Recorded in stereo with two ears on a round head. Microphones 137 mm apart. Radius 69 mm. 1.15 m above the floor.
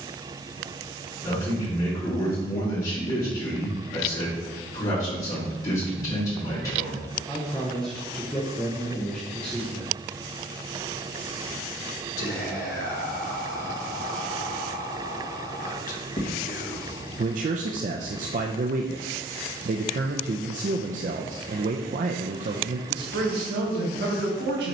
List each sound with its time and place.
1.2 s a man speaking: 25° left (ahead or behind), 3.5 m
7.3 s a man speaking: 10° left (ahead or behind), 1.0 m
12.2 s whispering: 55° left (ahead or behind), 1.7 m
17.2 s a man speaking: 50° right (ahead or behind), 0.5 m
22.9 s a man speaking: 75° right (ahead or behind), 1.6 m